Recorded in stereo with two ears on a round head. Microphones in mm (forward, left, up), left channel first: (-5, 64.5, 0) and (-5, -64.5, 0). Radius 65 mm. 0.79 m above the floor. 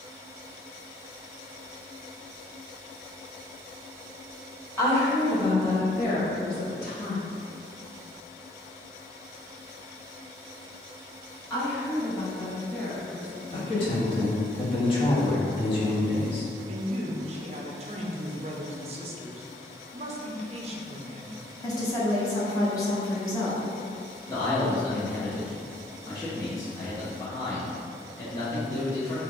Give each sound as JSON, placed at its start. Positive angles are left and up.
{"t": 4.8, "sound": "a woman speaking", "side_deg": 20, "distance_m": 1.7}
{"t": 11.5, "sound": "a woman speaking", "side_deg": 25, "distance_m": 1.4}
{"t": 13.5, "sound": "a man speaking", "side_deg": 40, "distance_m": 1.4}
{"t": 16.7, "sound": "a woman speaking", "side_deg": -45, "distance_m": 0.6}
{"t": 21.6, "sound": "a woman speaking", "side_deg": 25, "distance_m": 0.9}
{"t": 24.3, "sound": "a man speaking", "side_deg": 20, "distance_m": 1.7}